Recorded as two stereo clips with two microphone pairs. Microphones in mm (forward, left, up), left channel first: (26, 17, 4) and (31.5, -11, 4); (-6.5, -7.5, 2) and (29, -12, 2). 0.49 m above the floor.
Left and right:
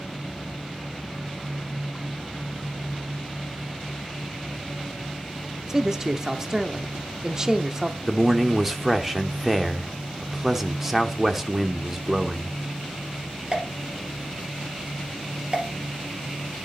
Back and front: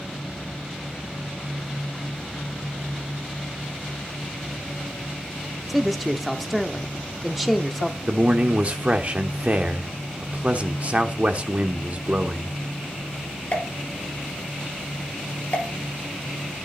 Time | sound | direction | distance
5.7 | a man speaking | 90° right | 0.7 m
8.1 | a man speaking | 5° right | 0.9 m
13.5 | a pop | 135° right | 3.5 m